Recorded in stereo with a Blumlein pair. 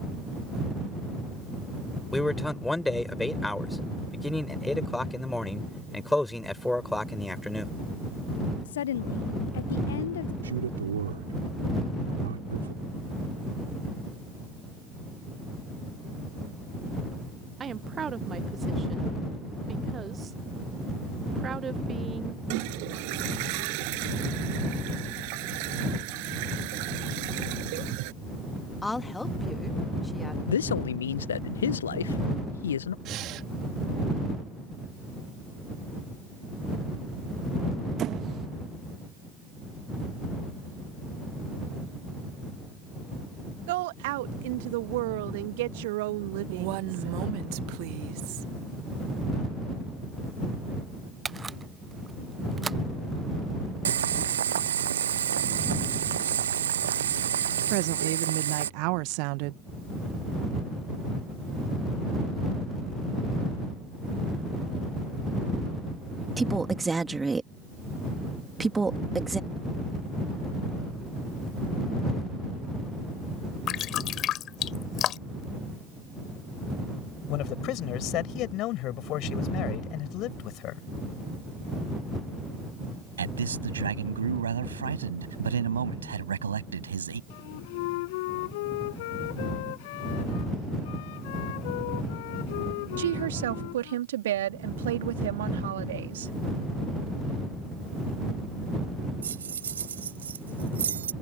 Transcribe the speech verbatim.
We were taught one day of eight hours, beginning at eight o'clock in the morning and closing at four o'clock in the afternoon. Suddenly, at the end of the... Shoot at the war. I am proud of my position because proud of being... I'll help you, she added. This only means that in his life, he isn't... Go out into the world and get your own living. One moment, please. Presently, the midnight hour sounded. People exaggerate. People exa- One of the prisoners said he had known her before she was married and had lived with her. At this, the dragon grew rather frightened, but in a moment had recollected his... She herself put him to bed and played with him on holidays.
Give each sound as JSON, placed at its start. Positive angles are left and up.
{"t": 2.1, "sound": "a man speaking", "azimuth_deg": 5}
{"t": 8.7, "sound": "a woman speaking", "azimuth_deg": 60}
{"t": 10.4, "sound": "a man speaking", "azimuth_deg": -70}
{"t": 17.6, "sound": "a woman speaking", "azimuth_deg": -20}
{"t": 22.5, "sound": "a toilet flushing", "azimuth_deg": -45}
{"t": 28.8, "sound": "a woman speaking", "azimuth_deg": 10}
{"t": 30.5, "sound": "a man speaking", "azimuth_deg": 65}
{"t": 33.0, "sound": "breathing", "azimuth_deg": -35}
{"t": 38.0, "sound": "a squeak", "azimuth_deg": -30}
{"t": 43.7, "sound": "a woman speaking", "azimuth_deg": -50}
{"t": 46.5, "sound": "a woman speaking", "azimuth_deg": -45}
{"t": 51.2, "sound": "a camera shutter", "azimuth_deg": -10}
{"t": 53.9, "sound": "boiling", "azimuth_deg": -65}
{"t": 57.7, "sound": "a woman speaking", "azimuth_deg": -45}
{"t": 66.4, "sound": "a woman speaking", "azimuth_deg": -10}
{"t": 73.7, "sound": "dripping", "azimuth_deg": 30}
{"t": 77.3, "sound": "a man speaking", "azimuth_deg": 40}
{"t": 83.2, "sound": "a man speaking", "azimuth_deg": -70}
{"t": 87.3, "sound": "a flute", "azimuth_deg": 50}
{"t": 93.0, "sound": "a woman speaking", "azimuth_deg": -60}
{"t": 99.2, "sound": "keys jangling", "azimuth_deg": -65}